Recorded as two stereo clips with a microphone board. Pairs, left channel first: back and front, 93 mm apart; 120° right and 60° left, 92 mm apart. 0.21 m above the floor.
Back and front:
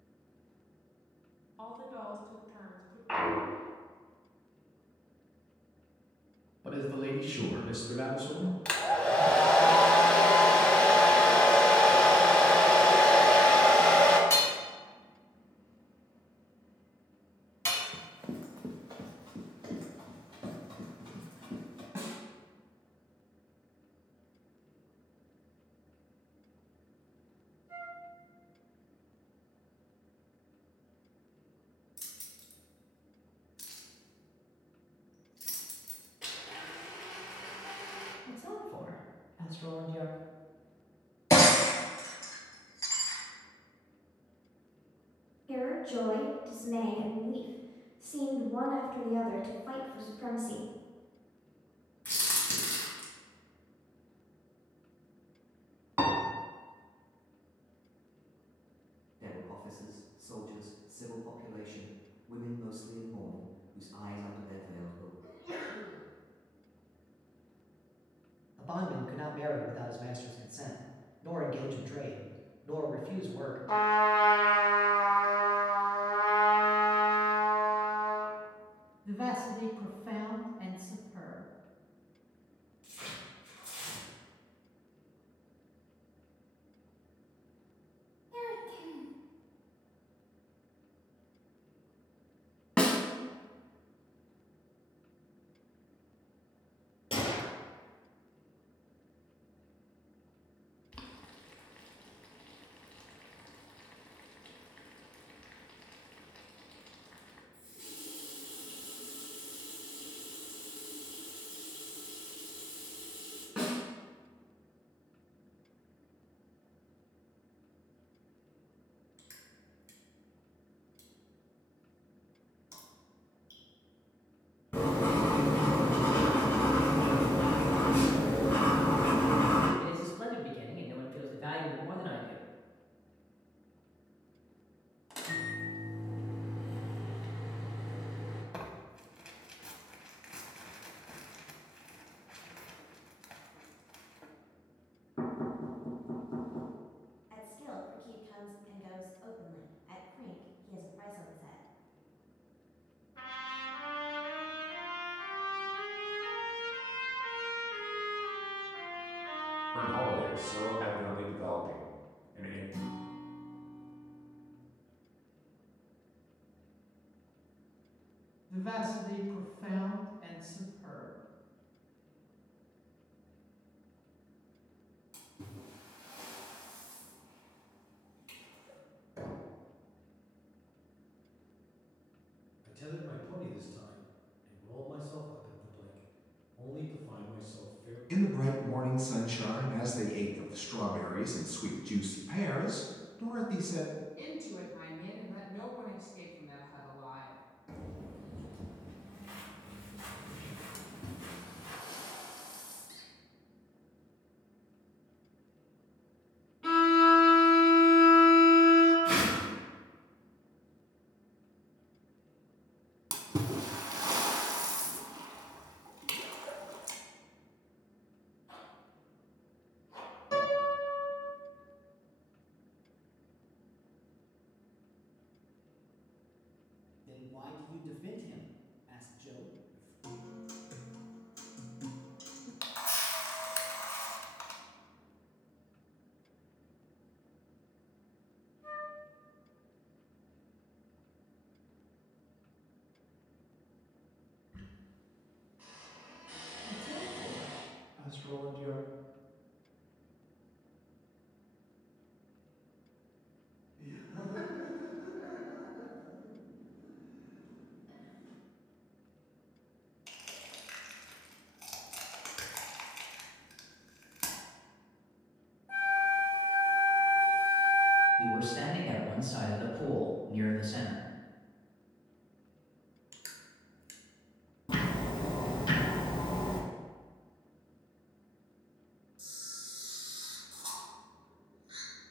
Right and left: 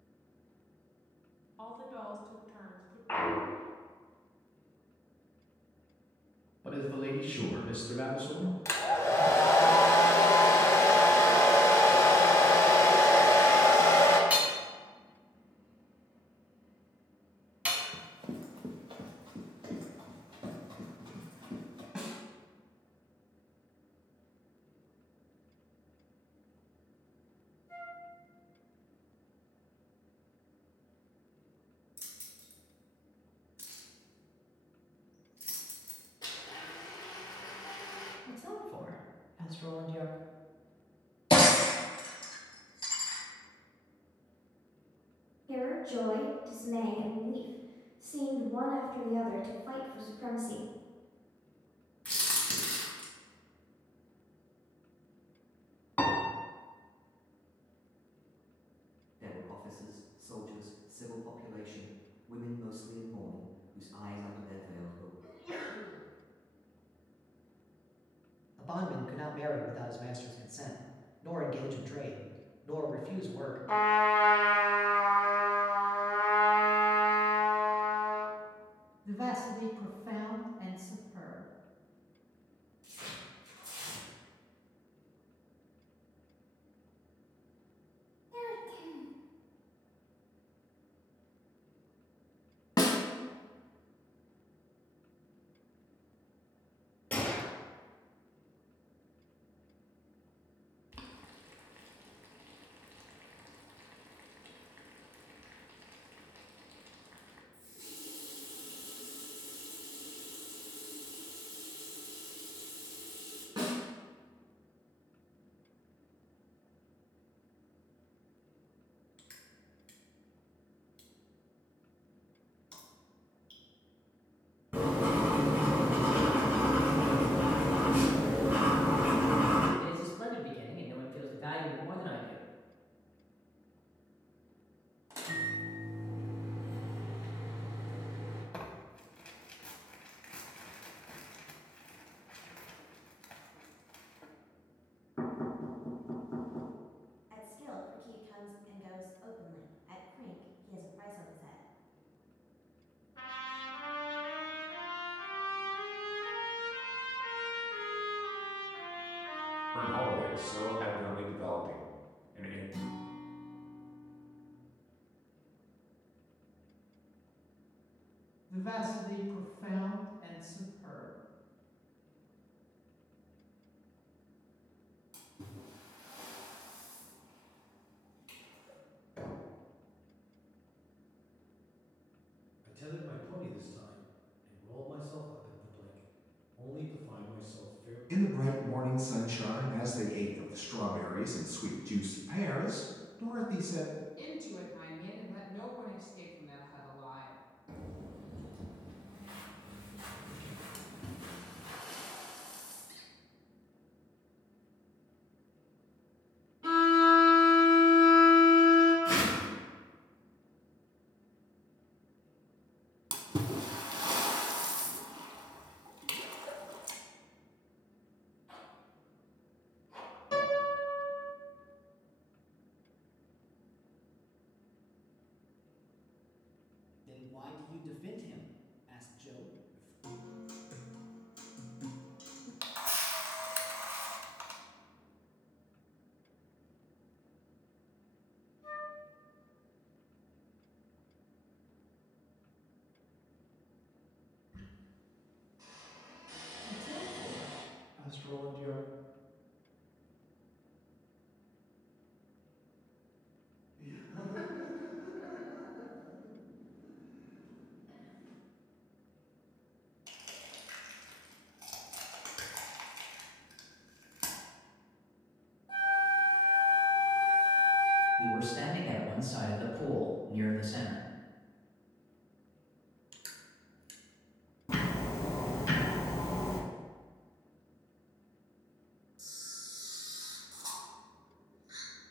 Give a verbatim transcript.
All the dolls took turns. But is the lady sure, Mister Vavasor? What's that for? Asked Roland York. Terror, joy, dismay, and relief seemed one after the other to fight for supremacy. Dead officers, soldiers, civil population, women mostly in mourning, whose eyes under their veiled hood. A bondman could not marry without his master's consent, nor engage in trade, nor refuse work. Vivacity profound and superb. Earned holiday is so evidently developing, and it vivacity profound and superb. I tethered my pony this time and rolled myself up into the blanket, only to find myself fair. In the bright morning sunshine, as they ate of the strawberries and sweet juicy pears, Dorothy said, "Into it, my men, and let no one escape from that hut alive." Why do you defend him? Asked Joe. Asked Roland York. We were standing at one side of the pool, near the center.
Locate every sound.
1.6 s a woman speaking: 70° right, 1.0 m; by 3.0 s 10° right, 1.5 m
3.1 s a clunk: 85° right, 0.6 m
6.6 s a man speaking: 80° right, 1.0 m
8.7 s a hair dryer: 110° right, 0.5 m
14.3 s hammering: 130° left, 0.7 m
17.9 s running footsteps: 70° left, 0.7 m; by 21.9 s 35° left, 4 m
21.9 s a snare drum: 10° right, 0.9 m
27.7 s a flute: 70° right, 1.2 m
32.0 s keys jangling: 95° left, 1.0 m
36.2 s a blender: 85° right, 1.1 m
38.2 s a woman speaking: 145° left, 1.5 m
41.3 s breaking glass: 120° right, 1.4 m
45.5 s a woman speaking: 75° left, 1.9 m
52.0 s a crack: 165° right, 1.2 m
56.0 s a piano: 55° right, 0.8 m
59.2 s a man speaking: 30° left, 1.7 m
65.2 s a sneeze: 20° right, 1.7 m
68.6 s a man speaking: 45° right, 1.1 m
73.7 s a trumpet: 175° left, 0.7 m
79.0 s a man speaking: 65° left, 1.3 m
82.8 s tearing paper: 75° left, 1.9 m
88.3 s a child speaking: 55° left, 1.0 m
92.8 s a snare drum: 105° right, 0.5 m
97.1 s a gunshot: 165° left, 0.7 m
100.9 s boiling: 110° left, 0.6 m
107.5 s a running tap: 75° left, 1.2 m
113.6 s a snare drum: 80° left, 1.5 m
119.2 s crushing: 45° right, 1.3 m
124.7 s writing: 120° left, 1.2 m
129.8 s a man speaking: 115° right, 1.4 m
135.1 s a microwave: 85° left, 0.9 m
138.5 s tearing paper: 65° right, 0.5 m
145.2 s knocking: 170° right, 1.8 m
147.3 s a woman speaking: 115° left, 1.6 m
153.2 s a trumpet: 145° right, 1.9 m
159.7 s a man speaking: 15° right, 1.8 m
162.7 s a guitar: 35° right, 0.8 m
168.5 s a man speaking: 105° right, 1.2 m
175.1 s a splash: 40° left, 1.6 m
179.2 s knocking: 45° right, 1.2 m
182.6 s a man speaking: 95° left, 1.3 m
188.1 s a man speaking: 95° left, 1.9 m
194.2 s a woman speaking: 130° right, 1.9 m
197.7 s footsteps: 90° left, 0.7 m; by 201.8 s 45° left, 4.5 m
200.8 s a splash: 155° left, 0.8 m
202.9 s a squeak: 15° left, 0.6 m
206.6 s a violin: 95° left, 0.9 m
209.1 s a whoosh: 95° right, 1.4 m
213.1 s a splash: 40° left, 0.5 m
218.5 s a zipper: 165° left, 1.8 m
220.3 s a piano: 140° right, 0.9 m
227.1 s a man speaking: 35° right, 1.0 m
230.0 s a guitar: 130° right, 1.4 m
232.6 s a camera shutter: 120° left, 0.6 m
238.6 s a flute: 120° right, 1.0 m
244.5 s a squeak: 65° left, 0.9 m
246.7 s a woman speaking: 35° left, 1.6 m
253.8 s laughter: 140° right, 1.7 m
260.1 s crushing: 95° left, 0.7 m
265.7 s a flute: 110° right, 1.0 m
268.2 s a man speaking: 70° left, 1.9 m
273.1 s crushing: 60° left, 0.6 m
274.7 s ticking: 165° right, 0.8 m
279.2 s a camera shutter: 20° left, 1.0 m